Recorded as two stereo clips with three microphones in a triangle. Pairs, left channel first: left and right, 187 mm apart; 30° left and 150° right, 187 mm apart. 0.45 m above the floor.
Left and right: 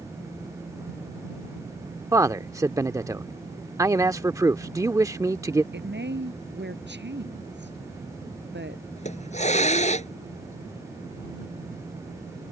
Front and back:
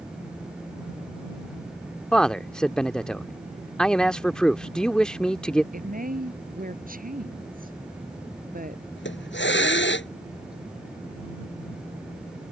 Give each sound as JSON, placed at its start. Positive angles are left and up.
{"t": 2.1, "sound": "a man speaking", "azimuth_deg": -50}
{"t": 5.7, "sound": "a woman speaking", "azimuth_deg": -110}
{"t": 9.0, "sound": "a hiss", "azimuth_deg": 40}